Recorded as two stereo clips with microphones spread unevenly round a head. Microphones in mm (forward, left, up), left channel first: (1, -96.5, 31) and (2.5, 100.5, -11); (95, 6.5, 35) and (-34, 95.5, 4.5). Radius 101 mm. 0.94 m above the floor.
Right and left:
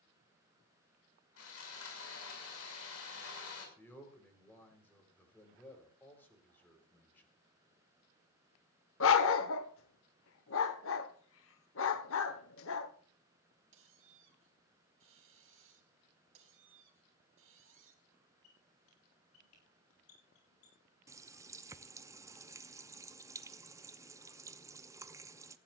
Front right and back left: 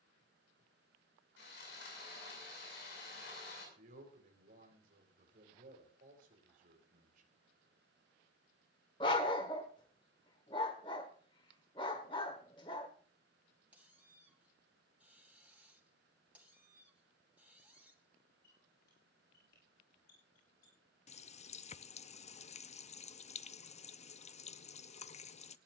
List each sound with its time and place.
1.4 s sawing: 70° right, 6 m
3.8 s a man speaking: 175° right, 4 m
9.0 s a dog barking: 100° right, 1.2 m
13.7 s a squeak: 65° left, 4 m
18.4 s a squeak: 80° right, 6.5 m
21.1 s a running tap: 10° left, 0.7 m